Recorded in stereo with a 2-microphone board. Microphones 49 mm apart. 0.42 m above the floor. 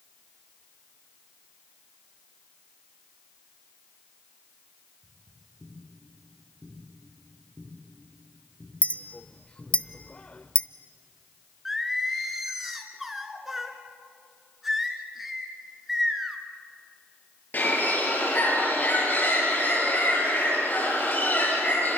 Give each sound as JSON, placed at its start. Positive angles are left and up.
{"t": 5.0, "sound": "footsteps", "side_deg": -20, "distance_m": 8.5}
{"t": 8.8, "sound": "a clink", "side_deg": 25, "distance_m": 0.5}
{"t": 11.7, "sound": "singing", "side_deg": -5, "distance_m": 2.0}
{"t": 17.5, "sound": "a bird", "side_deg": 35, "distance_m": 8.5}